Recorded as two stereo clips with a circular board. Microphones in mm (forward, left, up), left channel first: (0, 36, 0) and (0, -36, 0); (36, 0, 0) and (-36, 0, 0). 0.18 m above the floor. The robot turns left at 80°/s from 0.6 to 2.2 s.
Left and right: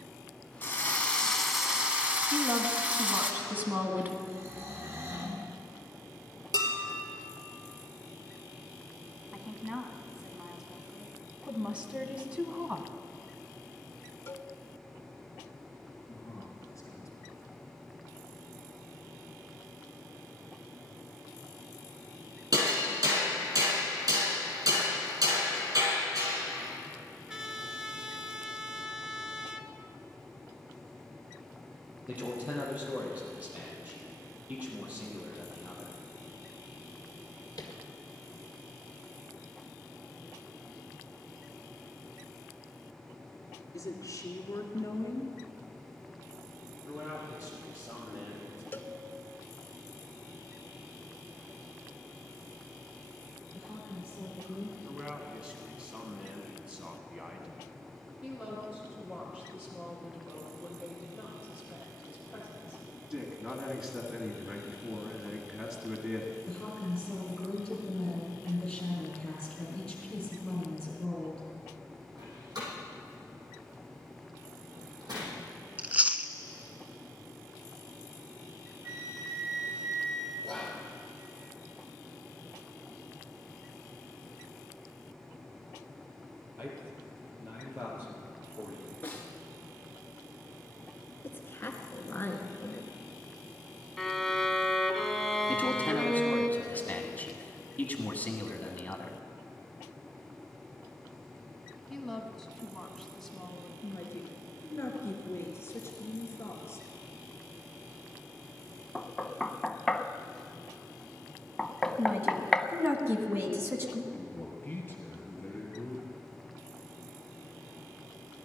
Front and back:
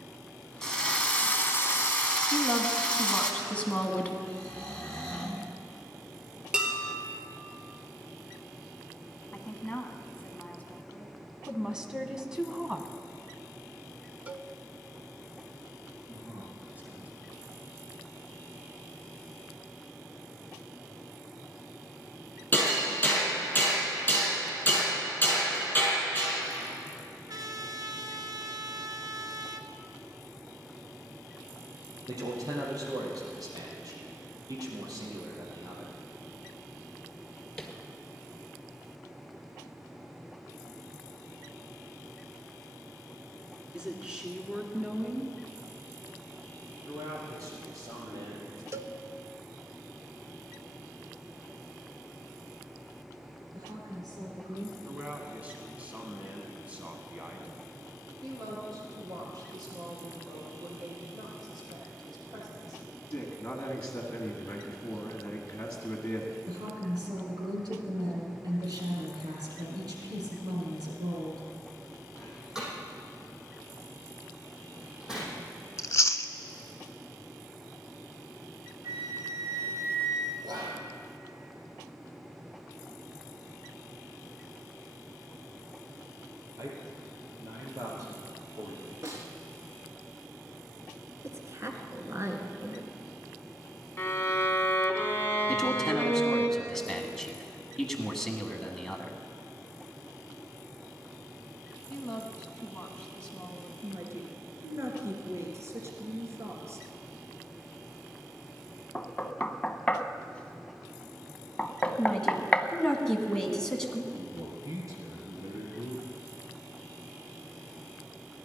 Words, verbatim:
He loved to watch the small wood. I think not, said Miles Barkley. The mustard is too hot. They told ten other stories in Spanish, each more singular than another. Isn't she worth knowing? Throughout history, some men. Throughout history, some men sought the item. He loved to watch the small window when they did not suspect his presence. Dick, not having slept any the night before and having passed through a day. The falcon saw the glint of the lead and the shadow cast from each piece of bone as it rolled. nine thousand forty. It's Captain Line. They told ten other stories of the Spanish chief, each more singular than the other. He loved to watch the small mighty, not give way to such gloomy thoughts. Mighty, not give way to such gloomy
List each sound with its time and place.
0.6 s a drill: 75° left, 1.6 m; by 3.3 s 50° right, 1.6 m
2.3 s a woman speaking: 55° right, 1.4 m
4.3 s snoring: 65° right, 2.5 m
6.5 s dishes clattering: 100° right, 3 m
9.3 s a woman speaking: 20° right, 1.3 m
11.5 s a woman speaking: 125° right, 1.0 m
14.3 s a cowbell: 125° left, 0.6 m
16.1 s a man speaking: 115° left, 3 m
22.5 s hammering: 65° right, 4.5 m
27.3 s a trumpet: 170° right, 0.8 m
32.1 s a man speaking: 155° right, 4.5 m
37.6 s tapping: 85° left, 2 m
43.7 s a woman speaking: 105° left, 2.5 m
46.9 s a man speaking: 150° right, 6 m
48.7 s a cowbell: 145° left, 0.7 m
53.5 s a woman speaking: 155° right, 5.5 m
54.9 s a man speaking: 140° right, 1.5 m
58.2 s a woman speaking: 165° right, 6 m
63.1 s a man speaking: 40° right, 1.6 m
66.5 s a woman speaking: 170° left, 6 m
72.2 s a door slam: 100° right, 5.5 m
75.8 s chewing: 25° right, 0.6 m
78.8 s a flute: 140° right, 6 m
80.4 s whispering: straight behind, 6.5 m
86.6 s a man speaking: 150° right, 4.5 m
89.0 s a snare drum: 155° left, 1.9 m
91.2 s a woman speaking: 145° left, 2.0 m
94.0 s a violin: 10° left, 1.1 m
95.5 s a man speaking: 75° left, 1.4 m
101.9 s a woman speaking: 10° left, 1.1 m
103.8 s a woman speaking: 140° left, 2 m
109.0 s knocking: 25° left, 0.7 m
112.0 s a woman speaking: 70° right, 1.5 m
114.1 s a man speaking: 155° left, 4 m